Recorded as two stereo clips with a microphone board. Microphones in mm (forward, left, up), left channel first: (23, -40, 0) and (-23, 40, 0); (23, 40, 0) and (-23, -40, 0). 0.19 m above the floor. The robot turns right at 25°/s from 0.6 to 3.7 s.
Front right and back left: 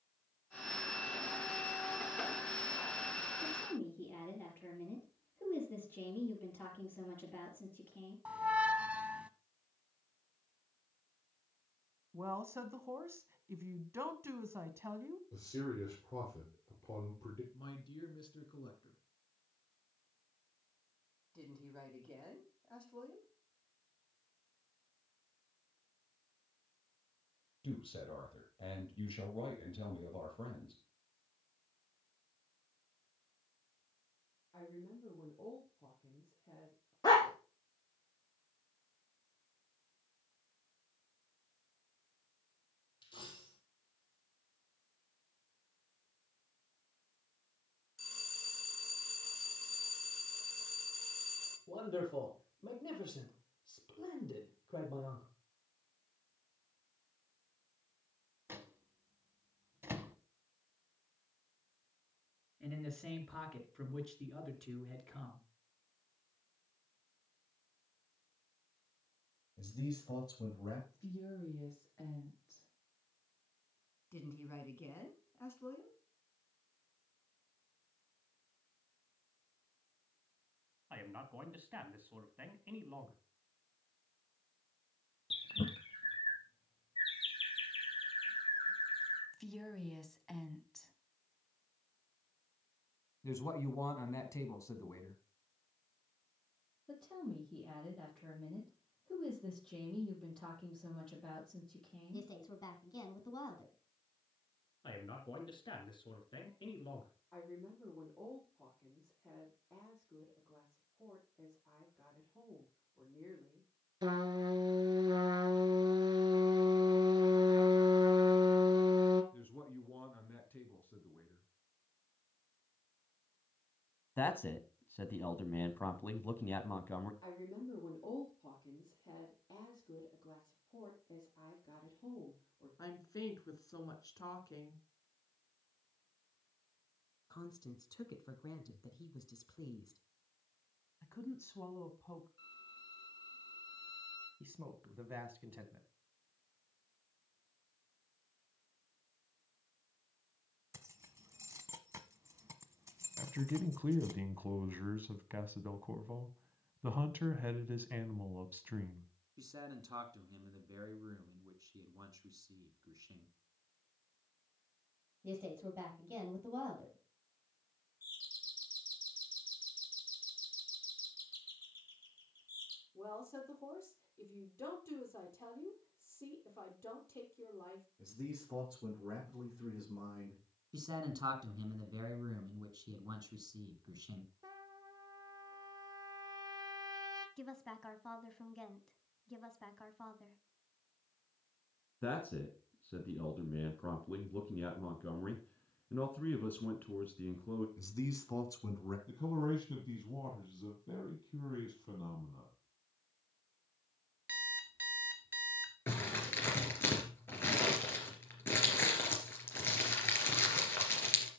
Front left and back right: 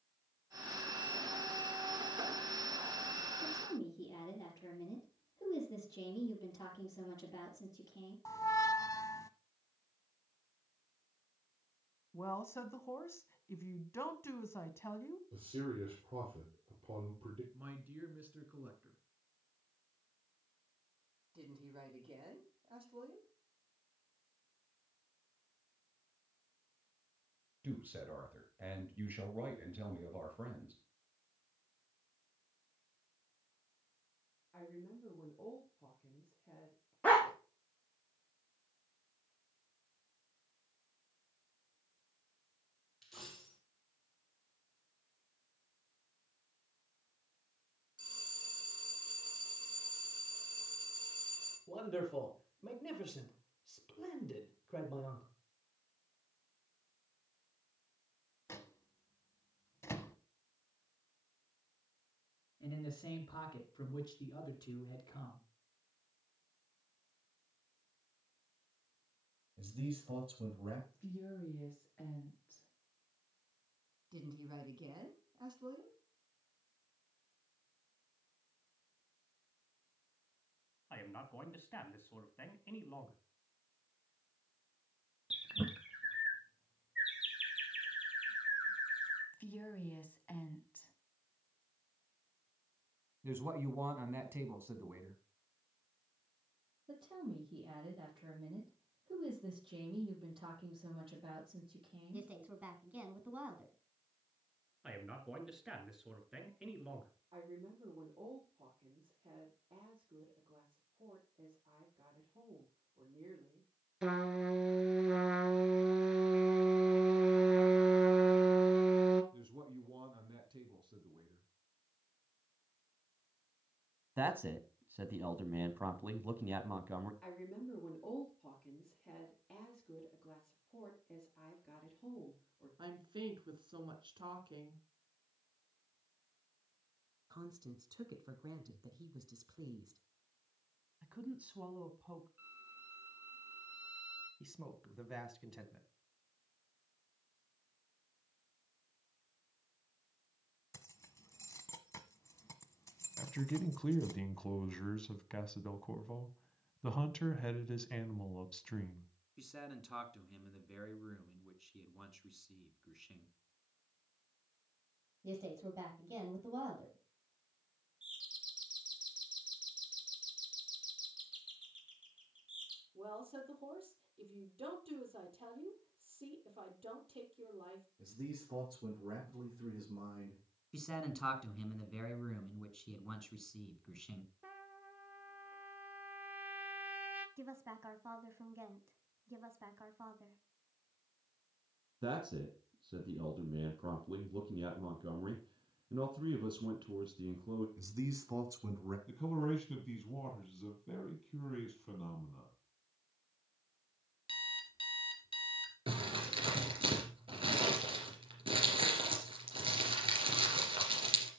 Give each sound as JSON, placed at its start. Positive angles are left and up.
{"t": 3.4, "sound": "a woman speaking", "azimuth_deg": 0, "distance_m": 5.5}
{"t": 8.2, "sound": "a squeak", "azimuth_deg": 55, "distance_m": 0.6}
{"t": 12.1, "sound": "a woman speaking", "azimuth_deg": 90, "distance_m": 1.1}
{"t": 15.3, "sound": "a man speaking", "azimuth_deg": -120, "distance_m": 4.5}
{"t": 17.5, "sound": "a man speaking", "azimuth_deg": -50, "distance_m": 2.5}
{"t": 21.3, "sound": "a woman speaking", "azimuth_deg": -140, "distance_m": 8.0}
{"t": 27.6, "sound": "a man speaking", "azimuth_deg": -50, "distance_m": 4.0}
{"t": 34.5, "sound": "a woman speaking", "azimuth_deg": -15, "distance_m": 3.0}
{"t": 37.0, "sound": "a dog barking", "azimuth_deg": -15, "distance_m": 3.5}
{"t": 43.0, "sound": "a dropped coin", "azimuth_deg": -25, "distance_m": 3.0}
{"t": 48.0, "sound": "a bell", "azimuth_deg": -150, "distance_m": 2.5}
{"t": 51.7, "sound": "a man speaking", "azimuth_deg": -25, "distance_m": 5.0}
{"t": 58.5, "sound": "a microwave", "azimuth_deg": 85, "distance_m": 0.9}
{"t": 62.6, "sound": "a man speaking", "azimuth_deg": 25, "distance_m": 3.0}
{"t": 69.6, "sound": "a man speaking", "azimuth_deg": -110, "distance_m": 4.0}
{"t": 70.9, "sound": "a woman speaking", "azimuth_deg": -10, "distance_m": 3.0}
{"t": 74.1, "sound": "a woman speaking", "azimuth_deg": -115, "distance_m": 2.0}
{"t": 80.9, "sound": "a man speaking", "azimuth_deg": 85, "distance_m": 1.7}
{"t": 85.3, "sound": "a bird", "azimuth_deg": -40, "distance_m": 1.3}
{"t": 89.3, "sound": "a woman speaking", "azimuth_deg": 20, "distance_m": 1.0}
{"t": 93.2, "sound": "a man speaking", "azimuth_deg": -75, "distance_m": 1.7}
{"t": 96.9, "sound": "a woman speaking", "azimuth_deg": -145, "distance_m": 6.5}
{"t": 102.1, "sound": "a woman speaking", "azimuth_deg": -50, "distance_m": 2.0}
{"t": 104.8, "sound": "a man speaking", "azimuth_deg": -35, "distance_m": 2.5}
{"t": 107.3, "sound": "a woman speaking", "azimuth_deg": -140, "distance_m": 6.5}
{"t": 114.0, "sound": "a trumpet", "azimuth_deg": 160, "distance_m": 1.1}
{"t": 119.3, "sound": "a man speaking", "azimuth_deg": -125, "distance_m": 2.5}
{"t": 124.2, "sound": "a man speaking", "azimuth_deg": -90, "distance_m": 1.1}
{"t": 127.2, "sound": "a woman speaking", "azimuth_deg": -20, "distance_m": 4.5}
{"t": 132.8, "sound": "a woman speaking", "azimuth_deg": -100, "distance_m": 2.5}
{"t": 137.3, "sound": "a woman speaking", "azimuth_deg": -90, "distance_m": 1.5}
{"t": 141.0, "sound": "a woman speaking", "azimuth_deg": -65, "distance_m": 1.3}
{"t": 142.4, "sound": "a violin", "azimuth_deg": -55, "distance_m": 2.0}
{"t": 144.4, "sound": "a man speaking", "azimuth_deg": 160, "distance_m": 1.2}
{"t": 150.7, "sound": "keys jangling", "azimuth_deg": 90, "distance_m": 0.8}
{"t": 153.2, "sound": "a man speaking", "azimuth_deg": 130, "distance_m": 1.0}
{"t": 159.4, "sound": "a man speaking", "azimuth_deg": 155, "distance_m": 1.6}
{"t": 165.2, "sound": "a woman speaking", "azimuth_deg": -175, "distance_m": 5.5}
{"t": 168.0, "sound": "a doorbell", "azimuth_deg": 165, "distance_m": 2.5}
{"t": 172.9, "sound": "a woman speaking", "azimuth_deg": -125, "distance_m": 4.5}
{"t": 178.0, "sound": "a man speaking", "azimuth_deg": -160, "distance_m": 6.5}
{"t": 180.7, "sound": "a man speaking", "azimuth_deg": 145, "distance_m": 2.5}
{"t": 184.4, "sound": "a trumpet", "azimuth_deg": 170, "distance_m": 0.9}
{"t": 187.4, "sound": "a woman speaking", "azimuth_deg": -140, "distance_m": 1.3}
{"t": 192.0, "sound": "a man speaking", "azimuth_deg": -125, "distance_m": 1.8}
{"t": 197.8, "sound": "a man speaking", "azimuth_deg": -90, "distance_m": 2.0}
{"t": 199.1, "sound": "a man speaking", "azimuth_deg": -25, "distance_m": 5.5}
{"t": 204.3, "sound": "an alarm clock", "azimuth_deg": 50, "distance_m": 1.8}
{"t": 205.9, "sound": "crumpling", "azimuth_deg": -125, "distance_m": 2.5}